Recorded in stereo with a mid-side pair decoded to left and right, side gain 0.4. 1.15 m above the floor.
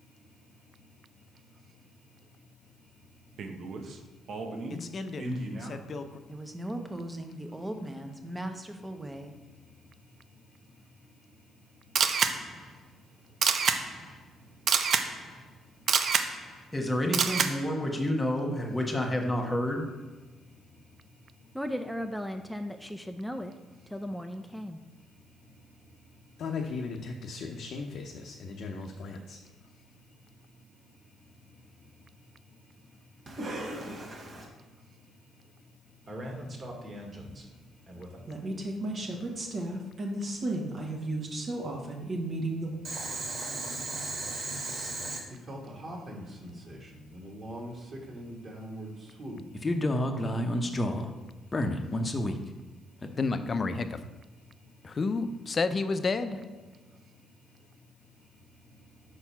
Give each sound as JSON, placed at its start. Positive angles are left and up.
{"t": 3.4, "sound": "a man speaking", "azimuth_deg": -70, "distance_m": 0.9}
{"t": 4.7, "sound": "a man speaking", "azimuth_deg": 40, "distance_m": 0.7}
{"t": 6.3, "sound": "a woman speaking", "azimuth_deg": -20, "distance_m": 0.9}
{"t": 11.9, "sound": "a camera shutter", "azimuth_deg": -60, "distance_m": 0.6}
{"t": 16.7, "sound": "a man speaking", "azimuth_deg": 15, "distance_m": 1.4}
{"t": 21.6, "sound": "a woman speaking", "azimuth_deg": -5, "distance_m": 0.5}
{"t": 26.4, "sound": "a man speaking", "azimuth_deg": 65, "distance_m": 0.7}
{"t": 33.3, "sound": "a cough", "azimuth_deg": -55, "distance_m": 2.0}
{"t": 36.1, "sound": "a man speaking", "azimuth_deg": -45, "distance_m": 1.8}
{"t": 38.3, "sound": "a woman speaking", "azimuth_deg": -50, "distance_m": 1.3}
{"t": 42.9, "sound": "boiling", "azimuth_deg": -60, "distance_m": 1.9}
{"t": 45.3, "sound": "a man speaking", "azimuth_deg": -50, "distance_m": 1.7}
{"t": 49.5, "sound": "a man speaking", "azimuth_deg": 20, "distance_m": 0.8}
{"t": 53.2, "sound": "a man speaking", "azimuth_deg": 35, "distance_m": 0.6}